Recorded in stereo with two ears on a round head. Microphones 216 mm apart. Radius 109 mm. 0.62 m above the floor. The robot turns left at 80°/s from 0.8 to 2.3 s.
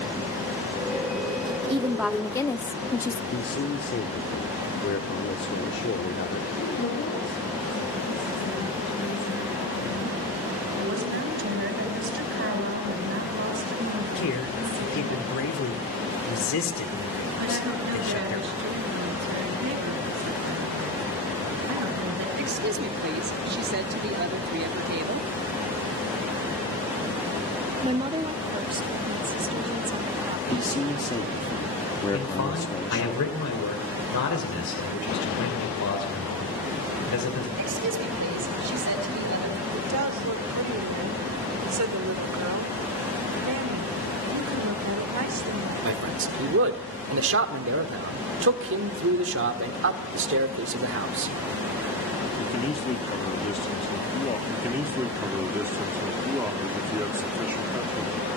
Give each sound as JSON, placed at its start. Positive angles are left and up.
{"t": 1.7, "sound": "a woman speaking", "azimuth_deg": -150, "distance_m": 0.8}
{"t": 3.3, "sound": "a man speaking", "side_deg": 45, "distance_m": 1.1}
{"t": 6.6, "sound": "a woman speaking", "side_deg": 50, "distance_m": 10.0}
{"t": 10.8, "sound": "a woman speaking", "side_deg": -50, "distance_m": 5.0}
{"t": 14.2, "sound": "a man speaking", "side_deg": 60, "distance_m": 2.5}
{"t": 17.4, "sound": "a woman speaking", "side_deg": -70, "distance_m": 6.5}
{"t": 22.4, "sound": "a woman speaking", "side_deg": -40, "distance_m": 1.0}
{"t": 27.8, "sound": "a woman speaking", "side_deg": -20, "distance_m": 0.6}
{"t": 30.5, "sound": "a man speaking", "side_deg": 15, "distance_m": 1.2}
{"t": 32.1, "sound": "a man speaking", "side_deg": 65, "distance_m": 3.0}
{"t": 37.6, "sound": "a woman speaking", "side_deg": -65, "distance_m": 3.0}
{"t": 39.7, "sound": "a woman speaking", "side_deg": -60, "distance_m": 1.8}
{"t": 45.9, "sound": "a man speaking", "side_deg": -55, "distance_m": 1.3}
{"t": 52.4, "sound": "a man speaking", "side_deg": 25, "distance_m": 1.2}
{"t": 54.5, "sound": "a man speaking", "side_deg": -10, "distance_m": 1.5}